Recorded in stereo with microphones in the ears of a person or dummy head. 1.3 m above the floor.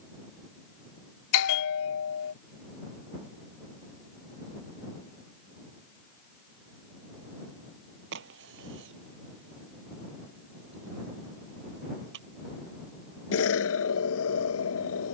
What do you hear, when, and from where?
1.3 s a bell: 70° left (ahead or behind)
8.1 s a crack: 65° right (ahead or behind)
13.3 s an explosion: 80° left